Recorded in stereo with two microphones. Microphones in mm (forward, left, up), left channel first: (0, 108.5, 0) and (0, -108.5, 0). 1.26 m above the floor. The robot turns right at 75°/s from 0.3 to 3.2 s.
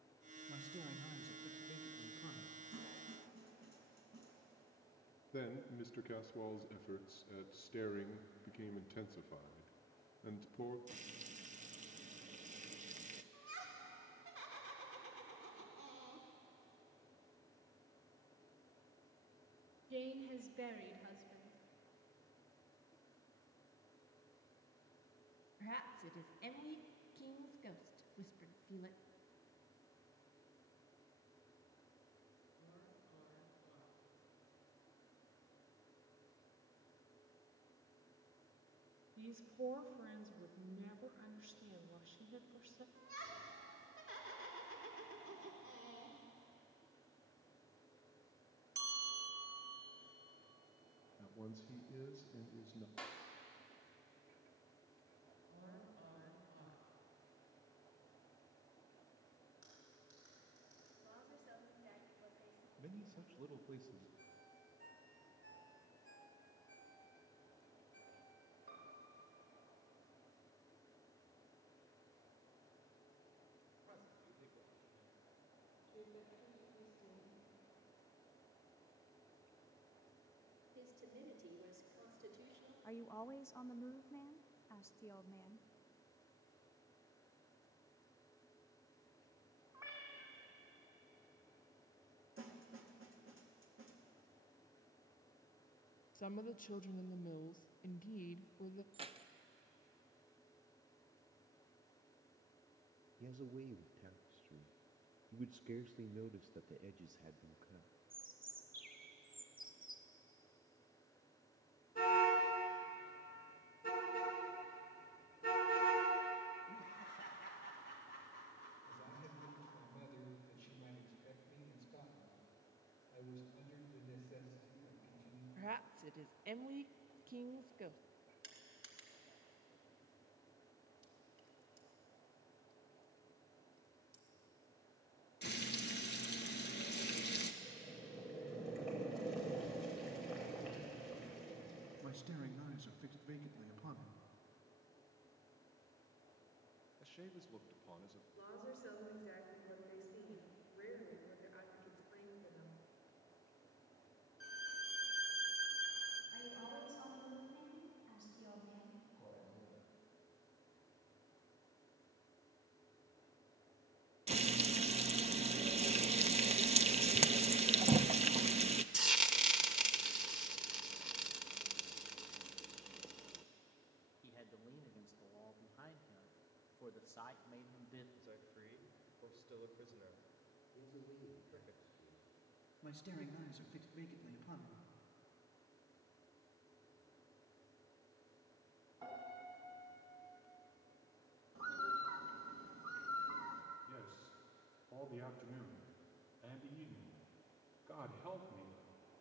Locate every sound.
0.5 s a man speaking: 45° right, 1.9 m; by 2.6 s 115° left, 1.9 m
2.7 s a snare drum: 70° right (ahead or behind), 5 m
5.3 s a man speaking: 45° left (ahead or behind), 0.7 m
10.9 s frying: 35° right (ahead or behind), 0.6 m
13.3 s laughter: 80° right, 4.5 m
19.9 s a woman speaking: 60° right (ahead or behind), 1.6 m
25.6 s a woman speaking: 45° left (ahead or behind), 1.3 m
32.6 s a woman speaking: 90° left, 4 m
39.2 s a woman speaking: 65° right (ahead or behind), 2 m
43.0 s laughter: 85° right, 4.5 m
48.8 s a bell: 55° right (ahead or behind), 4.5 m
51.2 s a man speaking: 10° left (ahead or behind), 1.2 m
53.0 s a clap: 5° left (ahead or behind), 3 m
55.5 s a woman speaking: 75° right (ahead or behind), 5 m
59.6 s cutlery clinking: 75° right (ahead or behind), 8.5 m
61.0 s a woman speaking: 50° right (ahead or behind), 3 m
62.8 s a man speaking: 35° right (ahead or behind), 1.4 m
64.2 s a ringtone: 85° left, 3.5 m
68.7 s a piano: 50° left (ahead or behind), 3 m
73.9 s a man speaking: 35° right (ahead or behind), 4 m
75.9 s a woman speaking: 25° left (ahead or behind), 4 m
80.8 s a woman speaking: 65° right (ahead or behind), 4.5 m
82.8 s a woman speaking: 10° left (ahead or behind), 0.5 m
89.7 s a cat meowing: 15° right (ahead or behind), 3.5 m
92.4 s a snare drum: 70° right (ahead or behind), 2 m
96.2 s a woman speaking: 40° left (ahead or behind), 0.6 m
98.9 s keys jangling: 25° right (ahead or behind), 0.6 m
103.2 s a man speaking: 35° right (ahead or behind), 0.5 m
108.1 s a bird: 40° right (ahead or behind), 1.4 m
112.0 s a car horn: 40° left (ahead or behind), 8 m
116.7 s laughter: 50° left (ahead or behind), 1.3 m
118.9 s a man speaking: 40° left (ahead or behind), 4.5 m
125.6 s a woman speaking: 40° right (ahead or behind), 0.6 m
128.4 s crushing: 80° right, 2.5 m
135.4 s frying: 50° left (ahead or behind), 1.2 m
137.6 s boiling: centre (ahead or behind), 5 m
142.0 s a man speaking: 75° right (ahead or behind), 1.7 m
147.0 s a man speaking: centre (ahead or behind), 1.5 m
148.3 s a woman speaking: 75° left (ahead or behind), 4 m
154.4 s a violin: 75° left (ahead or behind), 1.8 m
156.3 s a woman speaking: 60° right (ahead or behind), 7 m
159.2 s a man speaking: 10° left (ahead or behind), 9.5 m
164.3 s frying: 30° right (ahead or behind), 0.5 m
168.9 s frying: 5° right (ahead or behind), 0.8 m
174.2 s a man speaking: 10° left (ahead or behind), 1.2 m
178.2 s a man speaking: 50° right (ahead or behind), 1.4 m
180.7 s a man speaking: 70° left (ahead or behind), 2.5 m
182.8 s a man speaking: 50° left (ahead or behind), 2.5 m
189.0 s a piano: 20° right (ahead or behind), 6 m
191.6 s a bird: 80° right, 1.9 m
193.9 s a man speaking: 10° right (ahead or behind), 3 m